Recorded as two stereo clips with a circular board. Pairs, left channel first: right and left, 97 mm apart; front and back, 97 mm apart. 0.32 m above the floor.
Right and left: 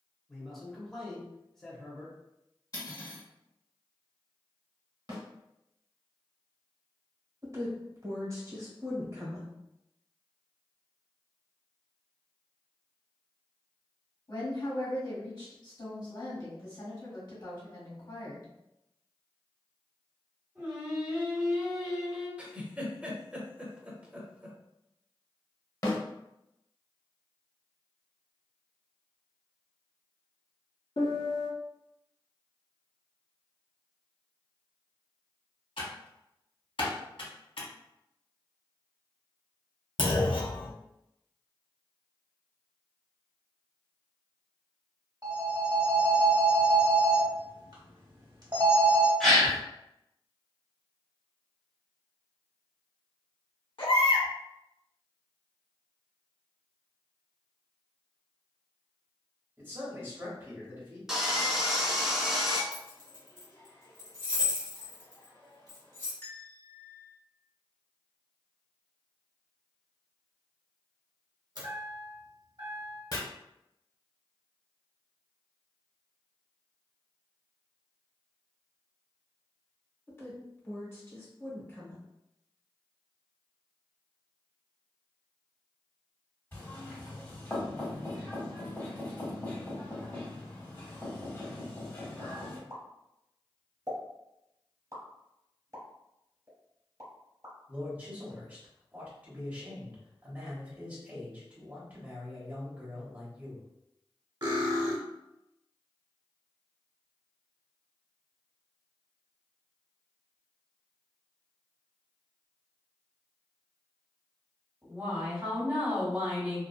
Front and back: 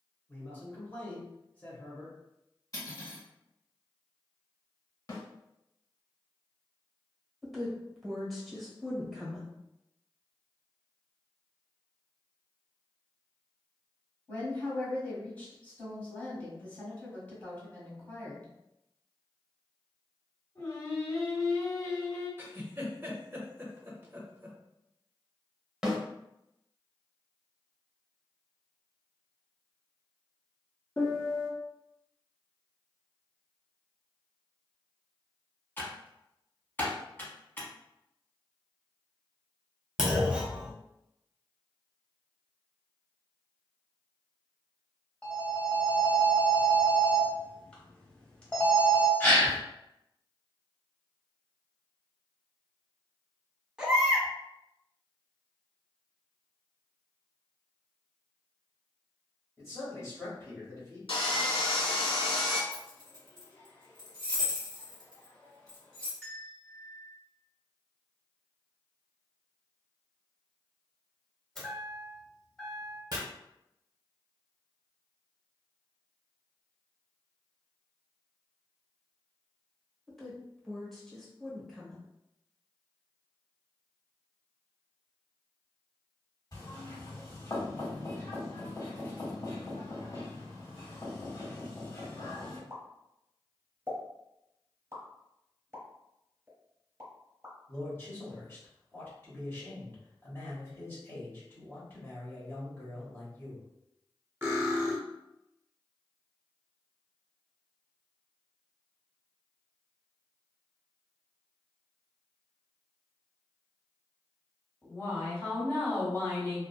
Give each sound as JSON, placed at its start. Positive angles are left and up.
{"t": 0.3, "sound": "a man speaking", "azimuth_deg": -15, "distance_m": 0.9}
{"t": 2.7, "sound": "cutlery clinking", "azimuth_deg": -50, "distance_m": 1.8}
{"t": 5.1, "sound": "a snare drum", "azimuth_deg": 50, "distance_m": 1.1}
{"t": 7.4, "sound": "a woman speaking", "azimuth_deg": 90, "distance_m": 1.2}
{"t": 14.3, "sound": "a woman speaking", "azimuth_deg": -70, "distance_m": 1.6}
{"t": 20.6, "sound": "singing", "azimuth_deg": 10, "distance_m": 2.0}
{"t": 22.4, "sound": "a giggle", "azimuth_deg": 155, "distance_m": 0.5}
{"t": 25.8, "sound": "a snare drum", "azimuth_deg": -105, "distance_m": 0.9}
{"t": 31.0, "sound": "a piano", "azimuth_deg": -70, "distance_m": 0.7}
{"t": 35.8, "sound": "typing on a keyboard", "azimuth_deg": -70, "distance_m": 0.8}
{"t": 40.0, "sound": "a clunk", "azimuth_deg": -100, "distance_m": 0.5}
{"t": 45.2, "sound": "a phone ringing", "azimuth_deg": 70, "distance_m": 1.0}
{"t": 49.2, "sound": "a gasp", "azimuth_deg": -10, "distance_m": 1.0}
{"t": 53.8, "sound": "a baby crying", "azimuth_deg": -100, "distance_m": 0.9}
{"t": 59.6, "sound": "a man speaking", "azimuth_deg": 40, "distance_m": 1.4}
{"t": 61.1, "sound": "sawing", "azimuth_deg": 5, "distance_m": 0.7}
{"t": 62.7, "sound": "keys jangling", "azimuth_deg": -35, "distance_m": 1.7}
{"t": 66.2, "sound": "a bell", "azimuth_deg": -65, "distance_m": 1.8}
{"t": 71.5, "sound": "a chime", "azimuth_deg": 85, "distance_m": 1.0}
{"t": 73.1, "sound": "chopping", "azimuth_deg": -135, "distance_m": 0.5}
{"t": 80.1, "sound": "a woman speaking", "azimuth_deg": -85, "distance_m": 1.0}
{"t": 86.5, "sound": "knocking", "azimuth_deg": -30, "distance_m": 1.8}
{"t": 92.7, "sound": "a pop", "azimuth_deg": 125, "distance_m": 0.8}
{"t": 97.7, "sound": "a man speaking", "azimuth_deg": 35, "distance_m": 1.1}
{"t": 104.4, "sound": "cutlery clinking", "azimuth_deg": 120, "distance_m": 0.8}
{"t": 114.8, "sound": "a woman speaking", "azimuth_deg": 35, "distance_m": 1.7}